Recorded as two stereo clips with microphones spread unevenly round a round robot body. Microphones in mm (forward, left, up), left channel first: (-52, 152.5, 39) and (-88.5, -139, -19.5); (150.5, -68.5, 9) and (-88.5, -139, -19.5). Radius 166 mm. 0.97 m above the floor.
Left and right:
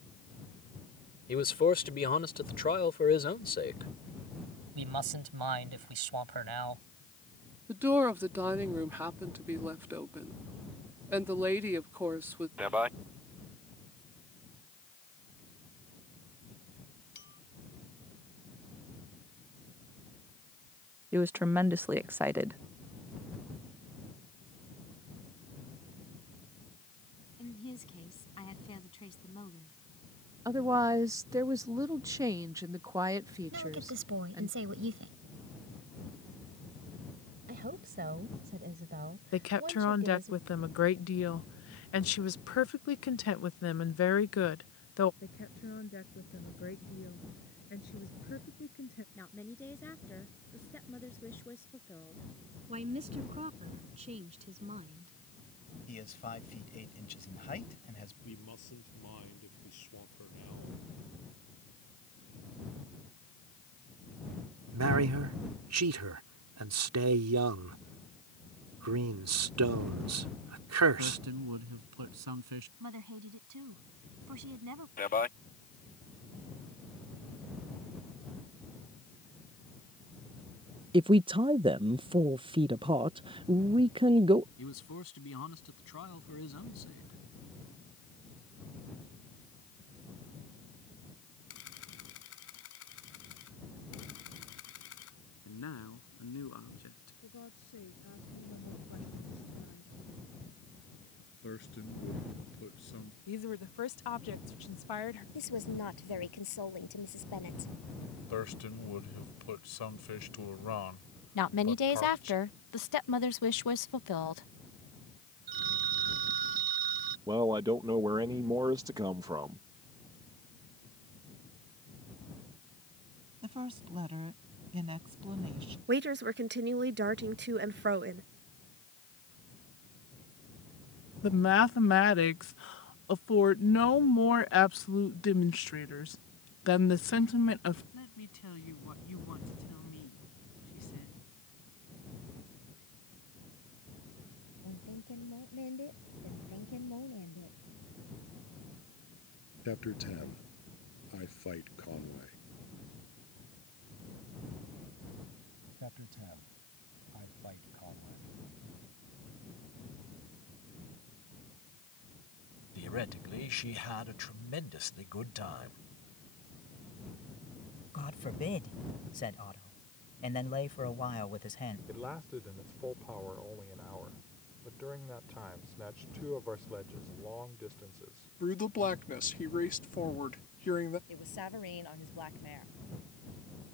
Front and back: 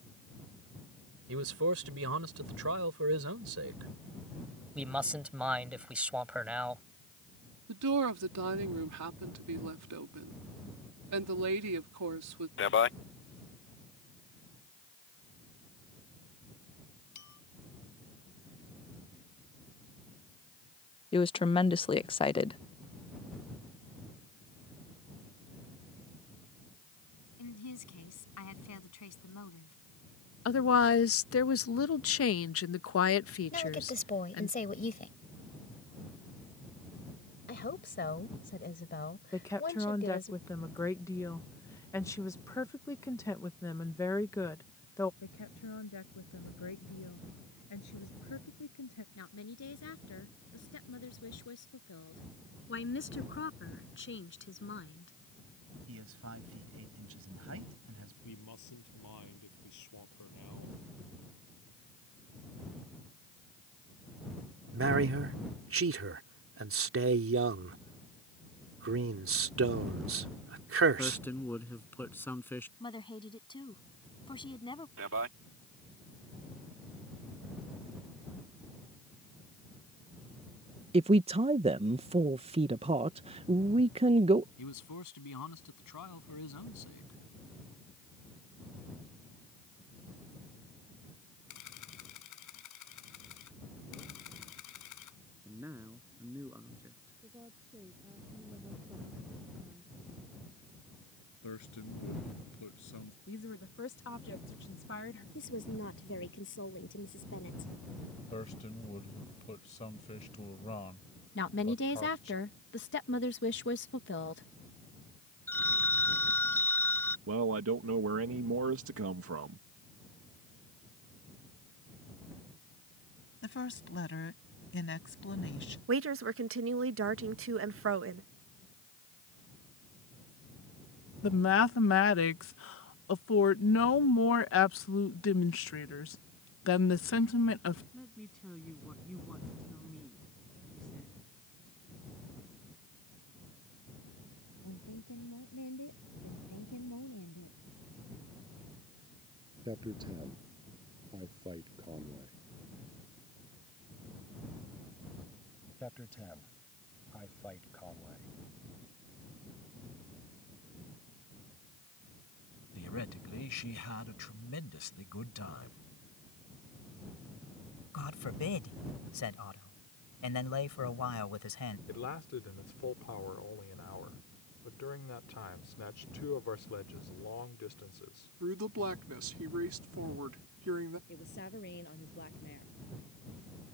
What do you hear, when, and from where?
1.3 s a man speaking: 145° left
4.8 s a man speaking: 80° right
7.7 s a woman speaking: 175° right
12.6 s a man speaking: 20° right
17.1 s a bell: 20° left
21.1 s a woman speaking: 45° right
27.4 s a woman speaking: 10° left
30.4 s a woman speaking: 20° right
33.5 s a woman speaking: 40° right
37.5 s a woman speaking: 30° right
39.3 s a woman speaking: 100° left
45.2 s a woman speaking: 20° left
49.1 s a woman speaking: straight ahead
52.7 s a woman speaking: 25° right
55.9 s a man speaking: 145° left
58.2 s a man speaking: 35° left
64.7 s a man speaking: 130° right
71.0 s a man speaking: 65° right
72.8 s a woman speaking: 55° right
75.0 s a man speaking: 150° left
80.9 s a man speaking: 135° right
84.6 s a man speaking: 30° left
91.5 s a camera shutter: 30° left
95.5 s a man speaking: 115° left
97.2 s a woman speaking: 115° left
101.4 s a man speaking: 25° left
103.3 s a woman speaking: 75° left
105.3 s a woman speaking: 75° left
108.3 s a man speaking: 90° left
111.3 s a woman speaking: 65° left
115.5 s a phone ringing: 65° right
117.3 s a man speaking: 165° right
123.4 s a woman speaking: 20° right
125.9 s a woman speaking: 140° right
131.2 s a woman speaking: 35° left
137.9 s a woman speaking: 105° left
144.6 s a woman speaking: 60° left
149.7 s a man speaking: 120° left
155.8 s a man speaking: 65° right
162.8 s a man speaking: 65° left
167.9 s a man speaking: 15° left
171.9 s a man speaking: 5° right
178.4 s a woman speaking: 150° left
181.1 s a woman speaking: 80° left